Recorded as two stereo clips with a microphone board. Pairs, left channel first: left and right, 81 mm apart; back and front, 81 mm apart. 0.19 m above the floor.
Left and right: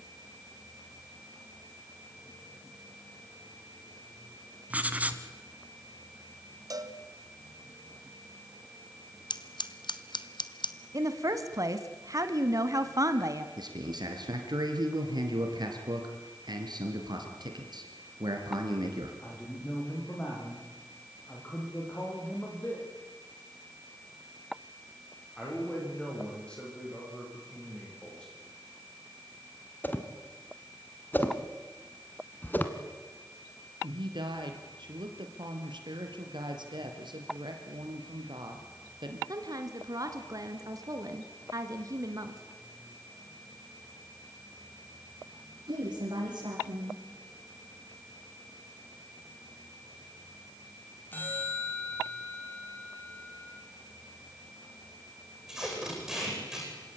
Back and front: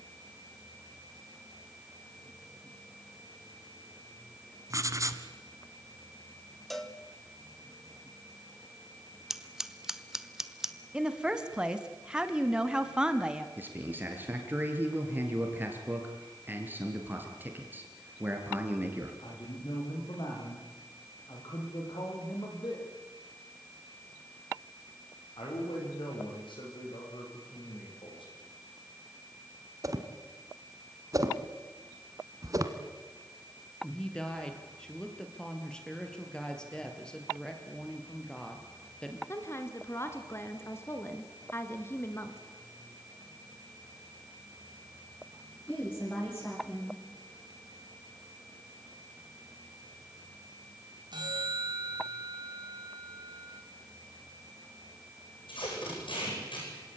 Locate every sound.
4.7 s writing: 25° right, 1.3 m
6.7 s a cowbell: 95° right, 1.3 m
9.3 s scissors: 85° left, 0.9 m
10.9 s a woman speaking: 75° right, 1.6 m
13.6 s a man speaking: 65° right, 4 m
19.2 s a man speaking: 150° left, 6.5 m
25.4 s a man speaking: 170° left, 9.5 m
29.8 s a whoosh: 30° left, 1.7 m
33.8 s a woman speaking: 100° right, 3.5 m
39.3 s a woman speaking: 125° right, 2.5 m
45.7 s a woman speaking: 110° right, 7.5 m
51.1 s a bell: 25° left, 3 m
55.5 s tape being pulled: 175° right, 9.5 m